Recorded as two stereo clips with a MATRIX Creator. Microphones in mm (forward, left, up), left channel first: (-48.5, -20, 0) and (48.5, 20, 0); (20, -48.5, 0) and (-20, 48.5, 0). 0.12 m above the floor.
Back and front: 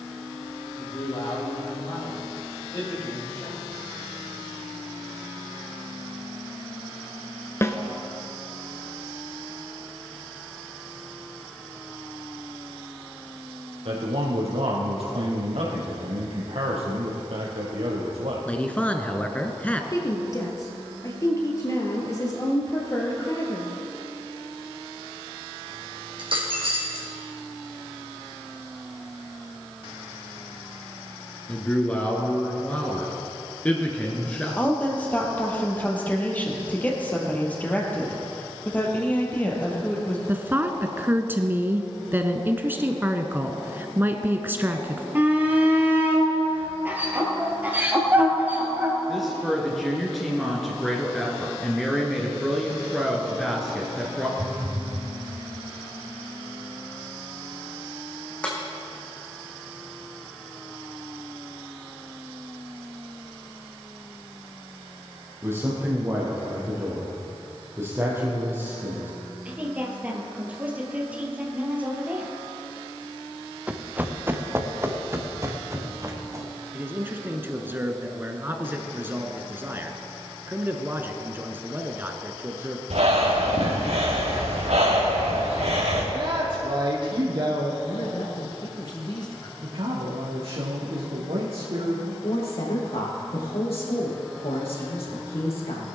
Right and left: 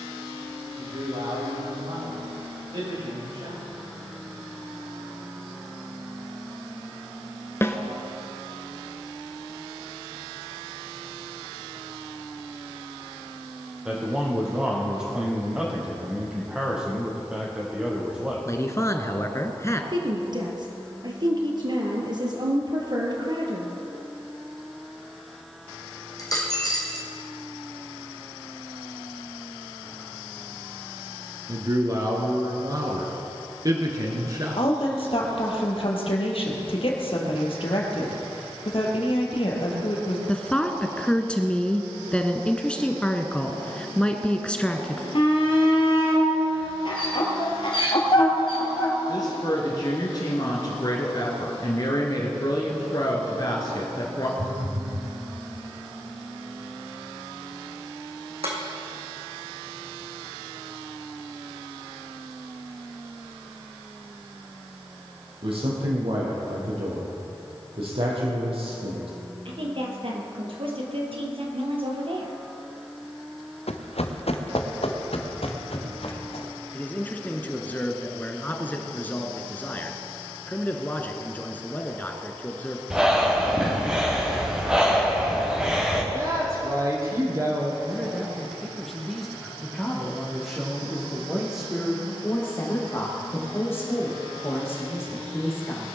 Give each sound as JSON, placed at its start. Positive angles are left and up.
{"t": 0.8, "sound": "a man speaking", "azimuth_deg": 150, "distance_m": 5.5}
{"t": 7.6, "sound": "a snare drum", "azimuth_deg": -115, "distance_m": 1.1}
{"t": 13.8, "sound": "a man speaking", "azimuth_deg": 30, "distance_m": 3.5}
{"t": 18.4, "sound": "a man speaking", "azimuth_deg": -95, "distance_m": 1.2}
{"t": 19.9, "sound": "a woman speaking", "azimuth_deg": 150, "distance_m": 2.5}
{"t": 26.2, "sound": "a dropped coin", "azimuth_deg": -15, "distance_m": 3.0}
{"t": 31.5, "sound": "a man speaking", "azimuth_deg": 135, "distance_m": 1.6}
{"t": 34.6, "sound": "a woman speaking", "azimuth_deg": -85, "distance_m": 3.0}
{"t": 40.3, "sound": "a woman speaking", "azimuth_deg": -5, "distance_m": 1.1}
{"t": 45.1, "sound": "a shout", "azimuth_deg": -45, "distance_m": 3.0}
{"t": 49.1, "sound": "a woman speaking", "azimuth_deg": -70, "distance_m": 1.9}
{"t": 54.4, "sound": "a phone buzzing", "azimuth_deg": 65, "distance_m": 2.0}
{"t": 58.4, "sound": "breaking glass", "azimuth_deg": 125, "distance_m": 3.0}
{"t": 65.4, "sound": "a man speaking", "azimuth_deg": 85, "distance_m": 3.5}
{"t": 69.5, "sound": "a woman speaking", "azimuth_deg": 95, "distance_m": 3.0}
{"t": 73.7, "sound": "running footsteps", "azimuth_deg": -55, "distance_m": 1.1}
{"t": 76.7, "sound": "a man speaking", "azimuth_deg": -20, "distance_m": 1.2}
{"t": 82.9, "sound": "breathing", "azimuth_deg": 30, "distance_m": 3.5}
{"t": 86.1, "sound": "a woman speaking", "azimuth_deg": 60, "distance_m": 4.5}
{"t": 87.9, "sound": "a woman speaking", "azimuth_deg": -155, "distance_m": 1.9}
{"t": 89.6, "sound": "a man speaking", "azimuth_deg": 20, "distance_m": 3.5}
{"t": 92.1, "sound": "a woman speaking", "azimuth_deg": -135, "distance_m": 5.5}